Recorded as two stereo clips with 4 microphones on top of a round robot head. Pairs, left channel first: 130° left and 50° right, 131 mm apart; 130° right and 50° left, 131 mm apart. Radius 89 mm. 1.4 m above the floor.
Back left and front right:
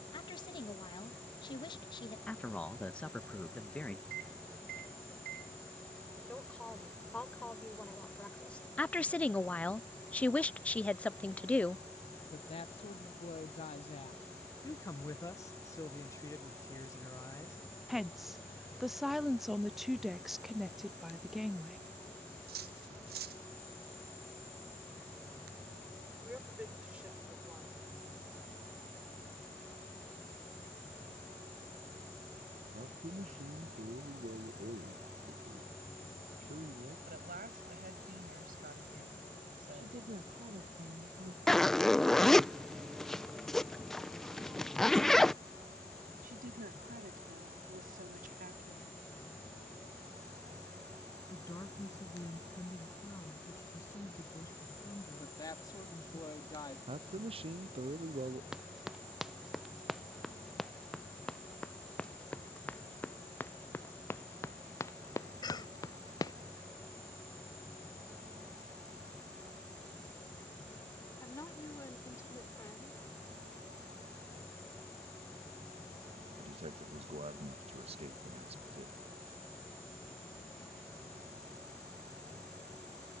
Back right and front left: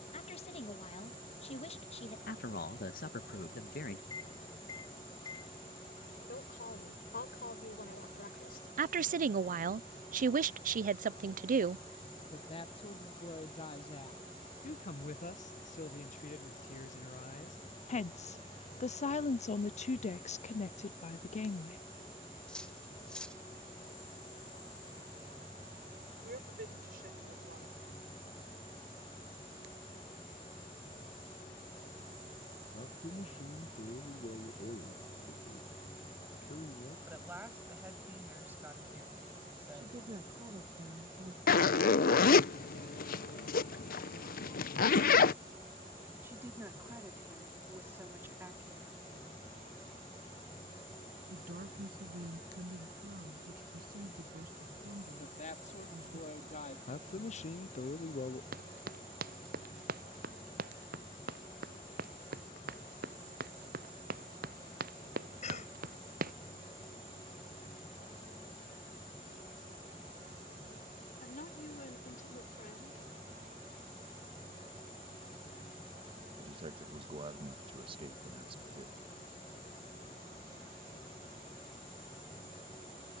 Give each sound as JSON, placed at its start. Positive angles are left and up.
{"t": 0.1, "sound": "a woman speaking", "azimuth_deg": -175}
{"t": 2.3, "sound": "a man speaking", "azimuth_deg": -150}
{"t": 4.1, "sound": "a microwave", "azimuth_deg": -65}
{"t": 6.3, "sound": "a woman speaking", "azimuth_deg": -150}
{"t": 8.8, "sound": "a woman speaking", "azimuth_deg": 50}
{"t": 12.3, "sound": "a woman speaking", "azimuth_deg": 180}
{"t": 14.6, "sound": "a man speaking", "azimuth_deg": -160}
{"t": 17.9, "sound": "a woman speaking", "azimuth_deg": -135}
{"t": 22.5, "sound": "cutlery clinking", "azimuth_deg": -50}
{"t": 26.2, "sound": "a woman speaking", "azimuth_deg": 30}
{"t": 32.7, "sound": "a man speaking", "azimuth_deg": -85}
{"t": 37.1, "sound": "a woman speaking", "azimuth_deg": -30}
{"t": 39.7, "sound": "a woman speaking", "azimuth_deg": -5}
{"t": 41.5, "sound": "a zipper", "azimuth_deg": -145}
{"t": 46.2, "sound": "a woman speaking", "azimuth_deg": -25}
{"t": 51.3, "sound": "a woman speaking", "azimuth_deg": 60}
{"t": 55.2, "sound": "a woman speaking", "azimuth_deg": -165}
{"t": 56.9, "sound": "a man speaking", "azimuth_deg": -95}
{"t": 58.5, "sound": "running footsteps", "azimuth_deg": 35}
{"t": 65.4, "sound": "a cough", "azimuth_deg": -170}
{"t": 71.2, "sound": "a woman speaking", "azimuth_deg": -160}
{"t": 76.4, "sound": "a man speaking", "azimuth_deg": -5}